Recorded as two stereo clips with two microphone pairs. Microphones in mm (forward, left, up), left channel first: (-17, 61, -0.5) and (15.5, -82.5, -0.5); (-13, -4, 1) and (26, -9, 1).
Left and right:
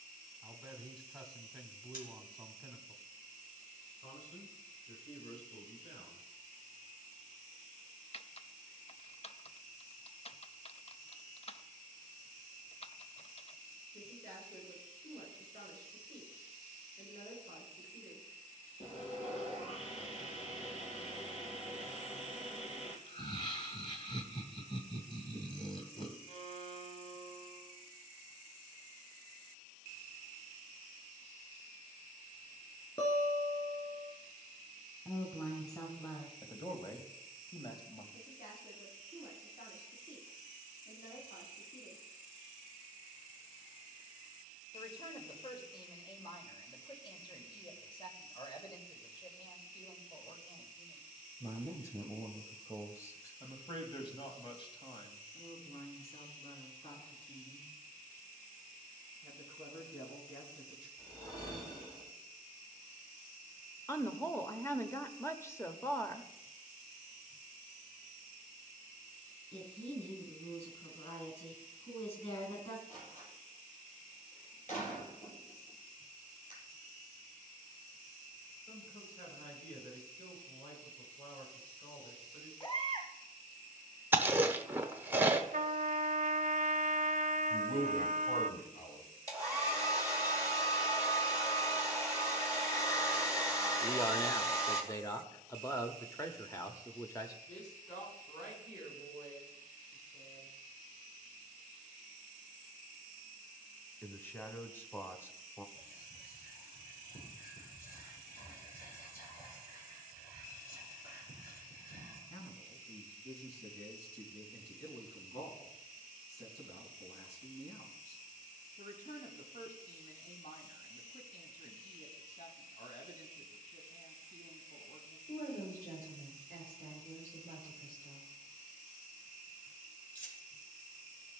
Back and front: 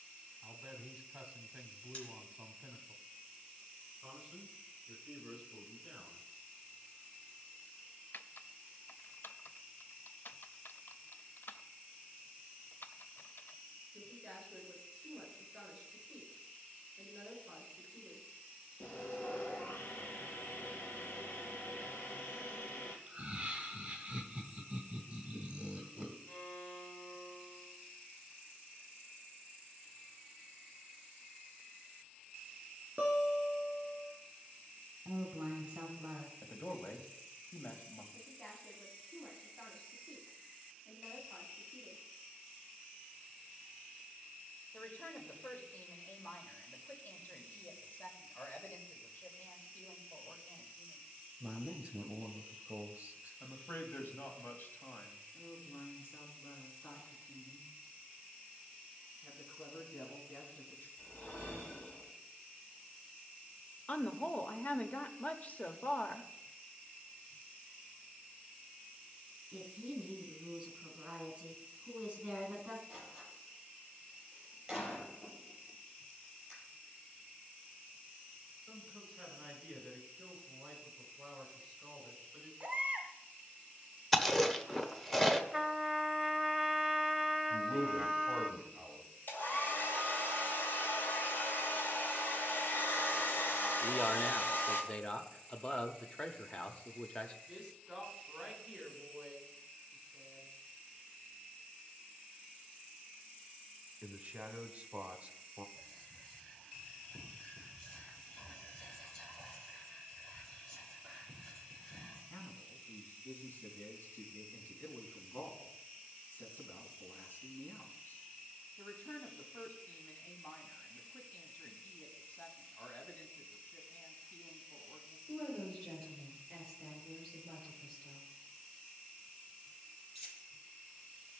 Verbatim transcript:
I'll bet he's cussing things blue on some pinnacle. Conniston, your fever is cooling down. Missus Dashwood was too much astonished to speak, and another pause succeeded. Oh, blind self-love. At the doorway, he met Muffle. Missus Dashwood was too much astonished to speak, and another pause succeeded. The return of the first theme in A minor and the quick answer in E at the second are evidences of Chopin's feeling for organic unity. My amazement was, of course. I'm afraid there's not much time. Oh, blind self-love, thought Puccini. Had the clever devil guessed at the truth? On the whole, I haven't got much so far. If he knew the rules of propriety, who is there that does... Some cooks have an idea that it kills the life of the flour to scald it, but it... You will beg pardon, Howard. We are now, said Zadok, above the treasure house of which I... This stops right here, boys, he said. In the shadowed spots... Hannibal, whose business it is to get into Italy from Gaul, sets about blasting the Alps. The return of the first theme in A minor and the quick answer in E at the second are evidences of Chopin's feeling for organic... Who are those gentlemen? Asked Danvers of Monte Cristo.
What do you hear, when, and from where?
0.4 s a man speaking: 10° left, 1.2 m
1.9 s scissors: 115° left, 3.5 m
4.0 s a man speaking: 70° left, 4 m
8.1 s typing on a keyboard: 150° left, 0.5 m
13.9 s a woman speaking: 75° left, 5.5 m
18.8 s sawing: 145° left, 2.5 m
23.1 s laughter: 50° left, 1.8 m
26.3 s a violin: 135° left, 1.8 m
33.0 s a guitar: 50° left, 3.5 m
35.0 s a woman speaking: 40° left, 1.5 m
36.4 s a man speaking: 160° left, 1.9 m
38.1 s a woman speaking: 90° left, 2.5 m
44.7 s a woman speaking: 150° left, 2.0 m
51.4 s a man speaking: 40° left, 2.0 m
53.4 s a man speaking: 155° left, 2 m
55.3 s a woman speaking: 150° left, 4.5 m
59.2 s a man speaking: 135° left, 3 m
61.0 s a whoosh: 170° left, 2.5 m
63.9 s a woman speaking: 165° left, 1.0 m
69.5 s a woman speaking: 55° left, 3.5 m
72.9 s a door slam: 70° left, 6 m
78.6 s a man speaking: 70° left, 5 m
82.6 s a baby crying: 50° left, 1.7 m
84.1 s chewing: 115° right, 1.0 m
85.5 s a trumpet: 95° right, 0.7 m
87.5 s a man speaking: 90° left, 2.5 m
89.3 s a hair dryer: 165° left, 2.5 m
93.8 s a man speaking: 150° left, 0.9 m
97.5 s a woman speaking: 75° left, 3.5 m
104.0 s a man speaking: 30° left, 1.2 m
105.8 s whispering: 85° left, 7 m
112.3 s a man speaking: 140° left, 3.5 m
118.8 s a woman speaking: 130° left, 2.5 m
125.3 s a woman speaking: 80° left, 6.5 m
130.2 s a dropped coin: 80° left, 6.5 m